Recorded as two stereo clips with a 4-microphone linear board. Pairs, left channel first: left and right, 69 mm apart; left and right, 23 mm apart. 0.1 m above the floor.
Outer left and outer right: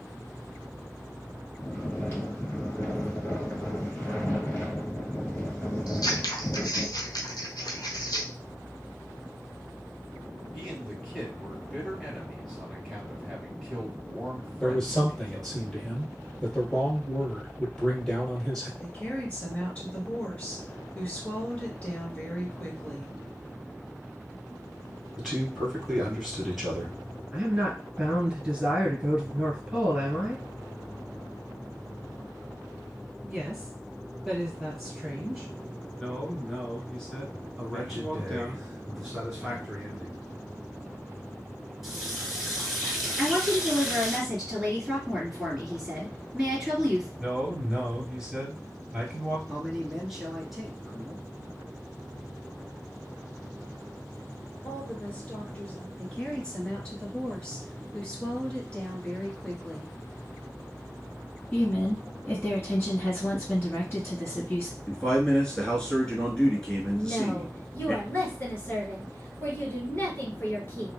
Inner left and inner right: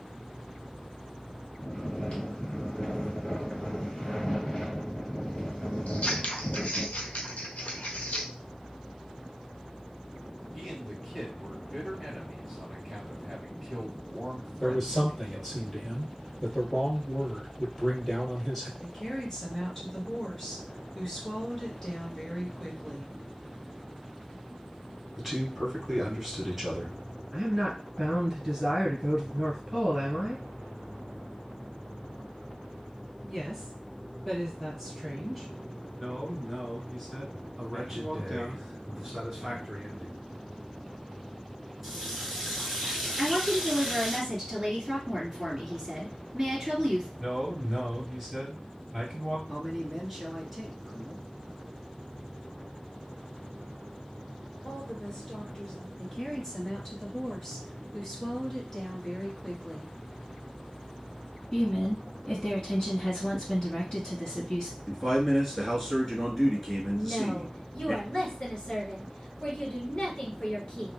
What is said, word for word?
He and the kid were bitter enemies on account of having killed warm friends. There was something, it seemed to him, that the wrong word would bring down on his head. They carried some out to the horse, who swallowed it down very quickly. The two perfectly understood each other. I am not bound to desire to go to the North Pole, am I? Yes, but is that strange? No, no, he said. A wretched day down. With a satisfactory ending. I want you to deliver a message to Lady Throckmorton for me, he said. May I trouble you? No, no, he said. I can walk. How many men shall I take, Colonel? All the best doctors. They carried some out to the horse, who swallowed it down very quickly. Few men, if their attention has once been directed to this abuse. In five minutes, the house surgeon on duty came in to see. No, you are less than a servant, for you do nothing for your king.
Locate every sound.
1.6 s snoring: 40° left (ahead or behind), 1.7 m
5.9 s scissors: 75° left (ahead or behind), 0.6 m
10.5 s a man speaking: 5° left (ahead or behind), 2.5 m
14.6 s a man speaking: 10° left (ahead or behind), 1.6 m
18.8 s a woman speaking: 20° left (ahead or behind), 1.5 m
25.2 s a man speaking: centre (ahead or behind), 1.9 m
27.3 s a woman speaking: 15° right (ahead or behind), 1.4 m
33.2 s a woman speaking: centre (ahead or behind), 1.9 m
36.0 s a man speaking: 10° left (ahead or behind), 1.2 m
37.6 s a man speaking: 5° right (ahead or behind), 1.3 m
41.8 s a running tap: centre (ahead or behind), 1.3 m
43.2 s a woman speaking: 5° right (ahead or behind), 1.9 m
47.2 s a man speaking: 5° right (ahead or behind), 2.5 m
49.5 s a man speaking: 5° right (ahead or behind), 1.3 m
54.6 s a woman speaking: 20° left (ahead or behind), 1.5 m
56.0 s a woman speaking: 15° left (ahead or behind), 1.3 m
61.5 s a woman speaking: 30° left (ahead or behind), 1.7 m
64.9 s a man speaking: 10° left (ahead or behind), 1.2 m
66.9 s a woman speaking: 30° left (ahead or behind), 1.3 m